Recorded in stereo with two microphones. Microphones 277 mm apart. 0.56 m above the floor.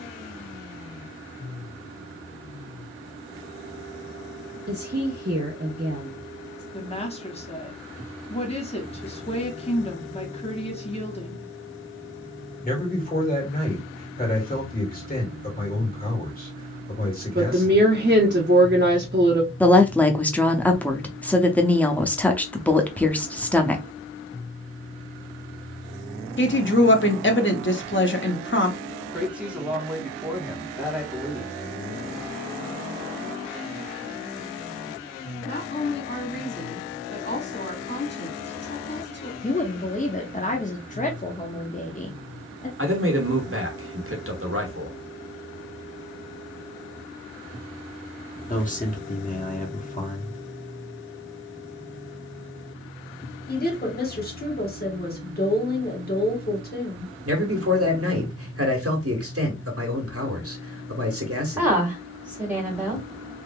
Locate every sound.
4.7 s a woman speaking: 35° right (ahead or behind), 0.9 m
6.7 s a woman speaking: 20° left (ahead or behind), 1.2 m
12.6 s a man speaking: 30° left (ahead or behind), 2 m
17.4 s a woman speaking: 40° right (ahead or behind), 0.8 m
19.6 s a woman speaking: 5° left (ahead or behind), 0.7 m
26.4 s a woman speaking: 45° left (ahead or behind), 0.9 m
29.1 s a woman speaking: 5° right (ahead or behind), 1.3 m
35.5 s a woman speaking: 40° left (ahead or behind), 2 m
39.4 s a woman speaking: 30° left (ahead or behind), 0.8 m
42.8 s a man speaking: 50° right (ahead or behind), 1.3 m
48.5 s a man speaking: 30° left (ahead or behind), 1.1 m
53.5 s a woman speaking: 35° left (ahead or behind), 1.6 m
57.2 s a man speaking: 55° right (ahead or behind), 1.4 m
61.6 s a woman speaking: 5° right (ahead or behind), 1.9 m